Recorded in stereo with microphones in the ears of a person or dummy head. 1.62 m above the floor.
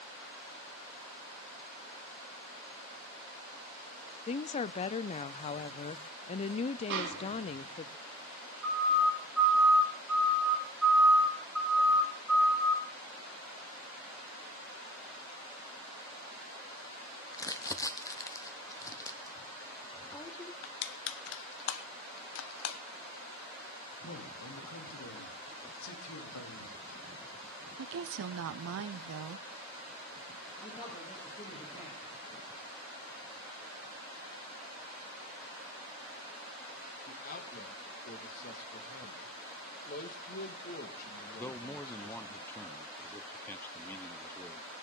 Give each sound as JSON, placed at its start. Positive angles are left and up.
{"t": 4.3, "sound": "a woman speaking", "side_deg": 35, "distance_m": 0.5}
{"t": 6.9, "sound": "a snare drum", "side_deg": -60, "distance_m": 3.0}
{"t": 8.6, "sound": "a siren", "side_deg": -10, "distance_m": 4.5}
{"t": 17.3, "sound": "crumpling", "side_deg": 20, "distance_m": 0.8}
{"t": 20.6, "sound": "crushing", "side_deg": 75, "distance_m": 1.1}
{"t": 24.0, "sound": "a man speaking", "side_deg": 85, "distance_m": 3.0}
{"t": 27.8, "sound": "a woman speaking", "side_deg": -70, "distance_m": 0.6}
{"t": 30.6, "sound": "a man speaking", "side_deg": 30, "distance_m": 7.0}
{"t": 37.1, "sound": "a man speaking", "side_deg": 45, "distance_m": 1.9}
{"t": 41.4, "sound": "a man speaking", "side_deg": 10, "distance_m": 0.7}